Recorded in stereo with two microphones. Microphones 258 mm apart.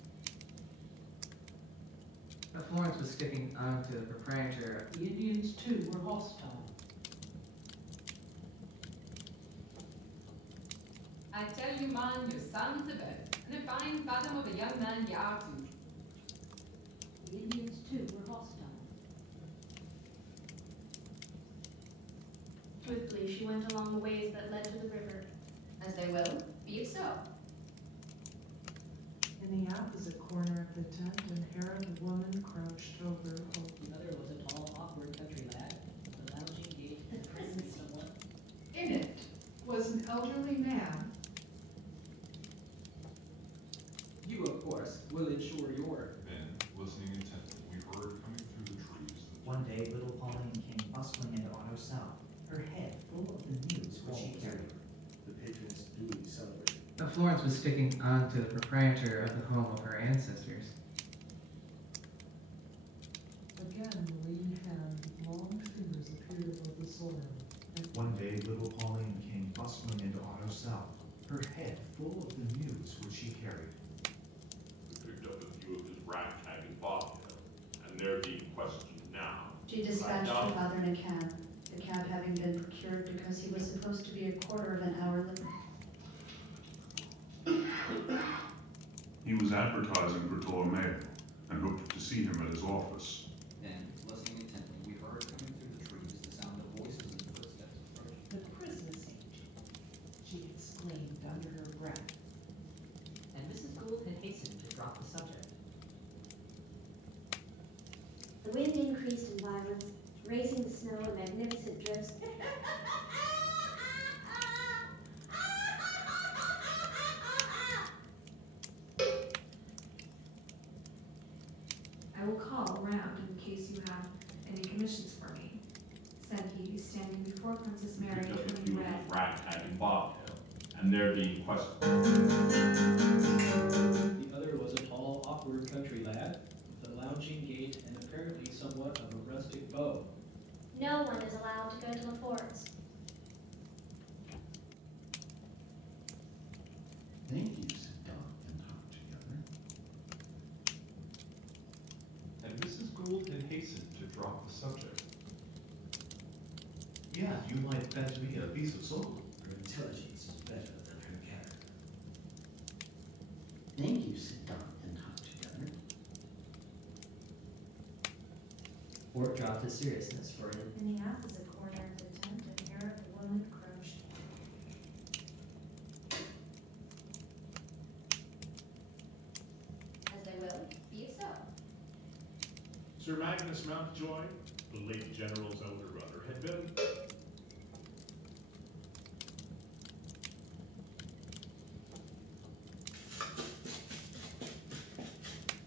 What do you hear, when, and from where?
2.5 s a man speaking: 45° right (ahead or behind), 1.5 m; by 4.8 s 5° right (ahead or behind), 1.7 m
4.9 s a woman speaking: 15° right (ahead or behind), 1.6 m
11.3 s a woman speaking: centre (ahead or behind), 1.4 m
17.2 s a woman speaking: 45° right (ahead or behind), 1.4 m
22.8 s a woman speaking: 5° right (ahead or behind), 0.9 m
25.8 s a woman speaking: centre (ahead or behind), 1.9 m
29.4 s a woman speaking: 15° right (ahead or behind), 1.4 m
33.8 s a man speaking: 10° left (ahead or behind), 1.1 m
37.1 s a woman speaking: 25° left (ahead or behind), 1.2 m
38.7 s a woman speaking: 20° left (ahead or behind), 1.5 m
44.2 s a woman speaking: centre (ahead or behind), 2.0 m
46.2 s a man speaking: centre (ahead or behind), 1.9 m
49.4 s a man speaking: 25° right (ahead or behind), 1.0 m
53.9 s a man speaking: 5° left (ahead or behind), 1.1 m
57.0 s a man speaking: 30° right (ahead or behind), 2.0 m
63.6 s a woman speaking: 5° right (ahead or behind), 1.4 m
67.9 s a man speaking: 45° right (ahead or behind), 1.7 m
74.9 s a man speaking: centre (ahead or behind), 1.6 m
79.7 s a woman speaking: 30° right (ahead or behind), 1.6 m
85.4 s a cough: 30° right (ahead or behind), 1.8 m
89.2 s a man speaking: centre (ahead or behind), 1.1 m
93.5 s a man speaking: 30° left (ahead or behind), 1.8 m
98.3 s a woman speaking: 30° left (ahead or behind), 1.0 m
103.3 s a man speaking: 25° right (ahead or behind), 1.6 m
108.4 s a woman speaking: 10° right (ahead or behind), 1.3 m
112.2 s laughter: 45° right (ahead or behind), 1.4 m
119.0 s a cowbell: 5° right (ahead or behind), 0.8 m
122.1 s a woman speaking: 40° right (ahead or behind), 1.9 m
128.0 s a man speaking: 15° left (ahead or behind), 1.5 m
131.8 s a guitar: 25° right (ahead or behind), 1.5 m
134.2 s a man speaking: 35° right (ahead or behind), 1.7 m
140.7 s a woman speaking: 5° right (ahead or behind), 1.1 m
147.3 s a man speaking: 15° right (ahead or behind), 1.9 m
152.4 s a man speaking: 30° right (ahead or behind), 1.3 m
157.1 s a man speaking: 35° right (ahead or behind), 1.6 m
159.4 s a man speaking: 15° right (ahead or behind), 1.9 m
163.8 s a man speaking: centre (ahead or behind), 1.8 m
169.1 s a man speaking: 30° right (ahead or behind), 1.4 m
170.7 s a woman speaking: 5° right (ahead or behind), 1.1 m
174.1 s keys jangling: 25° left (ahead or behind), 0.8 m
180.1 s a woman speaking: 5° left (ahead or behind), 1.5 m
183.0 s a man speaking: 20° left (ahead or behind), 1.6 m
186.8 s a cowbell: 5° left (ahead or behind), 0.7 m
192.9 s running footsteps: 75° right (ahead or behind), 0.8 m; by 195.7 s 30° right (ahead or behind), 1.5 m